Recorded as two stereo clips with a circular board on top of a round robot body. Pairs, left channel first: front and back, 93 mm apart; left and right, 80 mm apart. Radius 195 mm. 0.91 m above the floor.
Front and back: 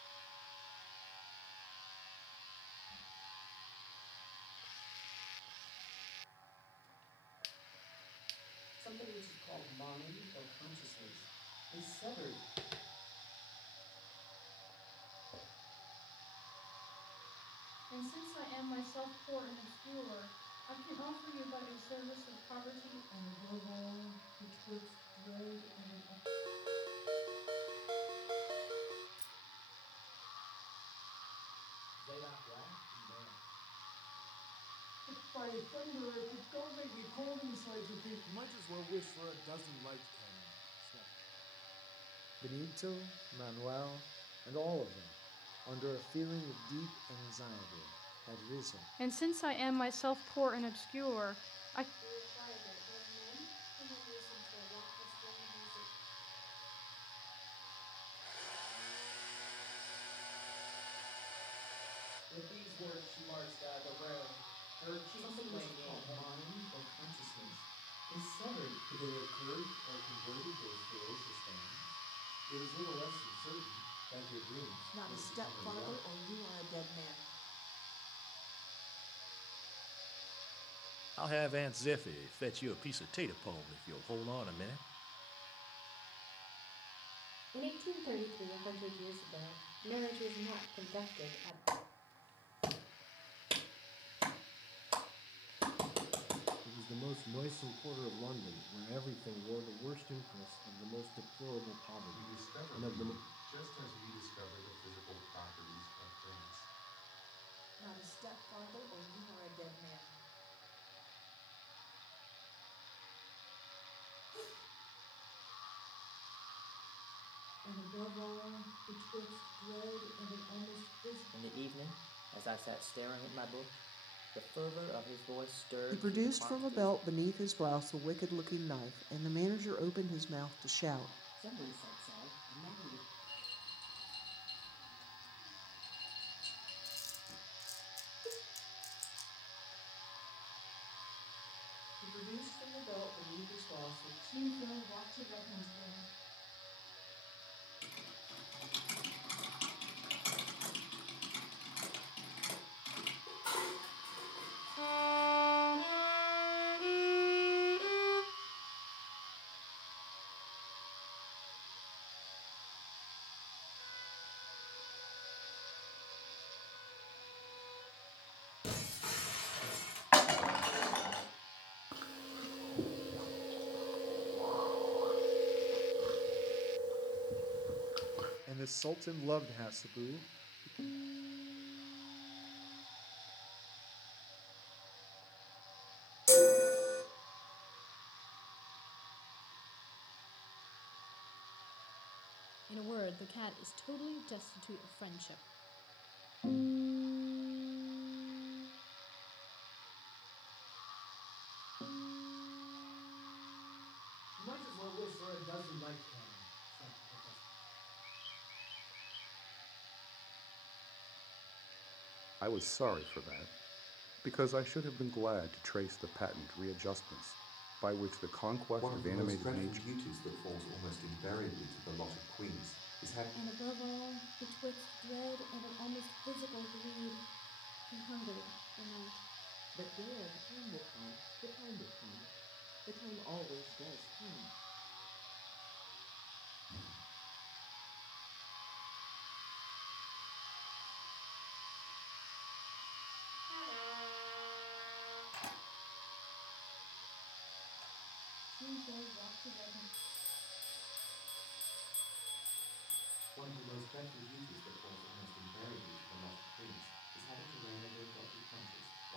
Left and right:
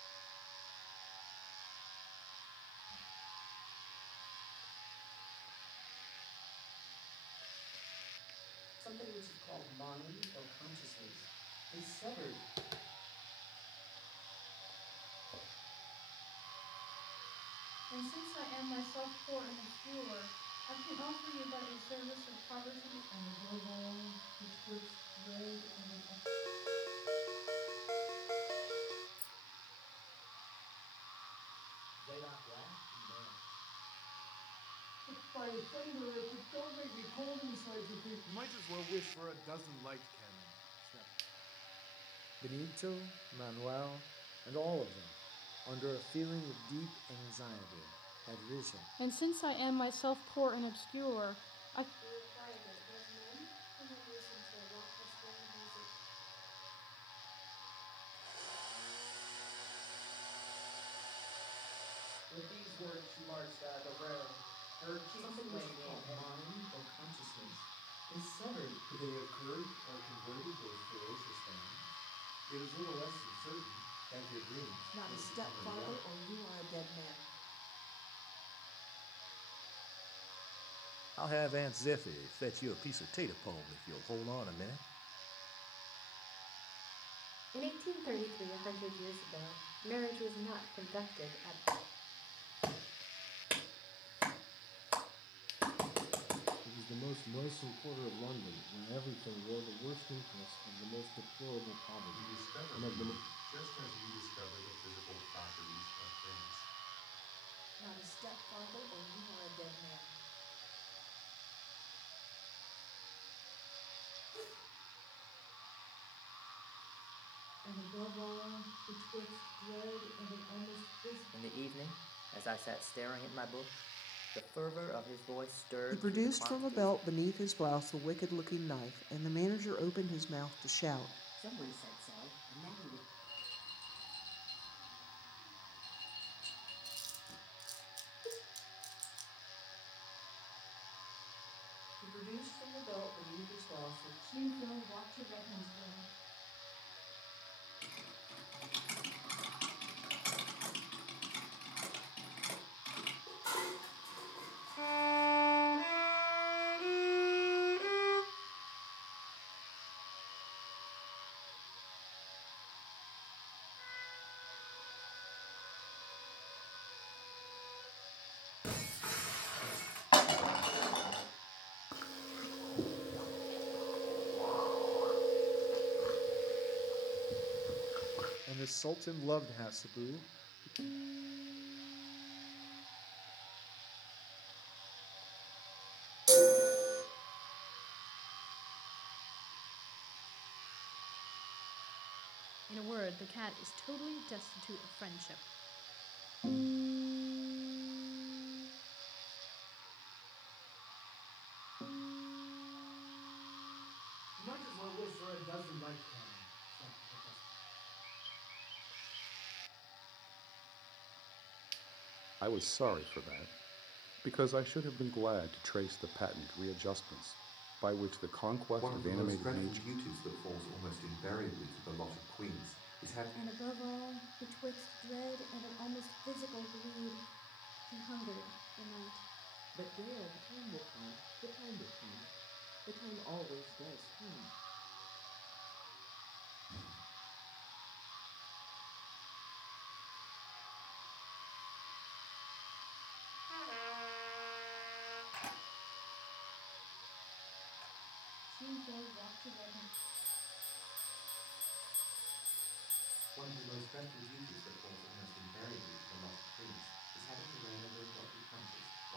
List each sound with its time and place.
2.9 s a squeak: 40° left, 6.5 m
8.8 s a man speaking: 15° left, 6 m
12.6 s tapping: 105° right, 1.2 m
15.3 s a drawer: 5° right, 2.5 m
17.9 s a woman speaking: 25° left, 6.5 m
23.1 s a woman speaking: 15° left, 6.5 m
26.2 s a ringtone: 145° left, 1.0 m
29.2 s keys jangling: 100° left, 0.6 m
32.0 s a man speaking: 25° left, 4.5 m
35.1 s a woman speaking: 50° left, 4.5 m
38.3 s a man speaking: 165° right, 1.4 m
42.4 s a man speaking: 145° right, 1.1 m
49.0 s a woman speaking: 85° left, 0.5 m
52.0 s a woman speaking: 40° left, 5 m
58.1 s a blender: 75° right, 2 m
62.3 s a woman speaking: 10° left, 4 m
65.2 s a man speaking: 15° left, 5.5 m
68.9 s a man speaking: 40° left, 6 m
74.9 s a woman speaking: 50° left, 2.5 m
81.2 s a man speaking: 90° left, 0.8 m
87.5 s a woman speaking: 160° right, 3 m
91.7 s a clap: 160° right, 3 m
96.7 s a man speaking: 110° left, 0.9 m
102.1 s a man speaking: 30° left, 7 m
107.8 s a woman speaking: 130° right, 3 m
114.3 s a sneeze: 45° left, 6 m
117.6 s a woman speaking: 40° left, 5 m
121.3 s a man speaking: 150° left, 1.3 m
125.9 s a woman speaking: 135° left, 0.7 m
131.4 s a woman speaking: straight behind, 2 m
133.1 s a rattle: 40° left, 5.5 m
136.8 s chewing: 55° right, 1.3 m
138.2 s a cowbell: 120° left, 1.6 m
142.0 s a woman speaking: 20° left, 6.5 m
144.2 s a woman speaking: 45° left, 6 m
147.8 s writing: 20° left, 8 m
153.3 s dishes clattering: 40° left, 3 m
154.8 s a violin: 35° left, 1.3 m
163.8 s a violin: 15° left, 5.5 m
168.6 s breaking glass: 20° left, 3.5 m
170.1 s breaking glass: 70° left, 2.5 m
171.9 s chewing: 140° left, 0.7 m
178.5 s a man speaking: 130° left, 0.8 m
180.8 s a guitar: 30° right, 1.9 m
186.3 s a chime: 60° right, 1.5 m
192.7 s a woman speaking: 10° right, 0.7 m
196.4 s a guitar: 40° left, 7.5 m
201.8 s a guitar: 55° left, 1.9 m
204.4 s a man speaking: 30° left, 4 m
208.0 s a bird: 25° left, 5.5 m
212.4 s a man speaking: 120° right, 0.5 m
218.8 s a man speaking: 20° left, 3.5 m
223.3 s a woman speaking: 35° left, 1.7 m
229.8 s a woman speaking: 125° right, 0.9 m
236.7 s an explosion: 140° right, 0.6 m
243.5 s a trumpet: 150° right, 3.5 m
245.3 s a camera shutter: 15° left, 7.5 m
248.5 s a woman speaking: 140° right, 1.9 m
249.9 s a bell: 20° left, 5.5 m
253.4 s a man speaking: 15° left, 4.5 m